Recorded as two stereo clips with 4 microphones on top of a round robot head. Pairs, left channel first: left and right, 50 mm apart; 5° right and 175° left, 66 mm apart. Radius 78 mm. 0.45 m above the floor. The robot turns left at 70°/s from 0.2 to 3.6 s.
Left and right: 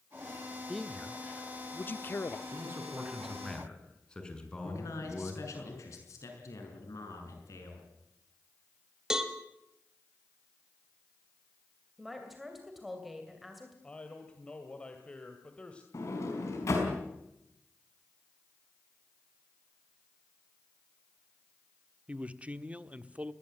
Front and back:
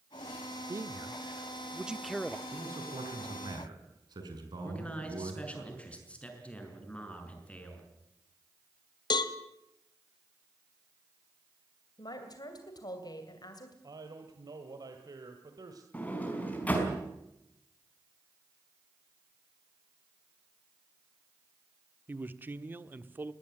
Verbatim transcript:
Being here, would you care at all? These are portions of matter, such as bone, organized wood. Special interests stepped in when mobbed and failed. You might return to the toll gate and ascertain. I don't know what I fear, but there's. He was genial and full of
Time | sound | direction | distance
0.7 | a man speaking | 175° right | 1.0 m
2.5 | a man speaking | 115° right | 5.5 m
4.6 | a man speaking | 70° left | 6 m
9.1 | a cowbell | 10° right | 1.2 m
12.0 | a woman speaking | straight ahead | 2.5 m
13.8 | a man speaking | 160° left | 2 m
15.9 | a sliding door | 65° left | 5 m
22.1 | a man speaking | 140° right | 1.4 m